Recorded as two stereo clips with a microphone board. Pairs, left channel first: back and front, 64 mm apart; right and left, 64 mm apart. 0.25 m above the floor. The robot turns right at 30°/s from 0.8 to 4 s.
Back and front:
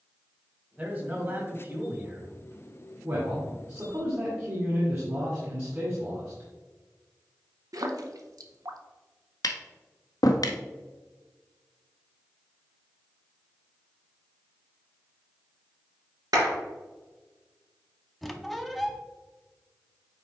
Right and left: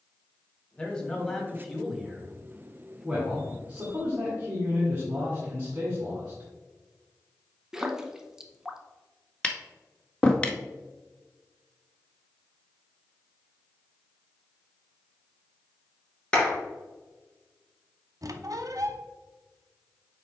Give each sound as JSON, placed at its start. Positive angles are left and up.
{"t": 0.8, "sound": "a man speaking", "azimuth_deg": -35, "distance_m": 1.7}
{"t": 3.0, "sound": "a man speaking", "azimuth_deg": 10, "distance_m": 2.0}
{"t": 7.7, "sound": "a splash", "azimuth_deg": 10, "distance_m": 0.8}
{"t": 9.4, "sound": "tapping", "azimuth_deg": -165, "distance_m": 0.8}
{"t": 16.3, "sound": "a clap", "azimuth_deg": -15, "distance_m": 3.0}
{"t": 18.2, "sound": "a squeak", "azimuth_deg": 90, "distance_m": 0.7}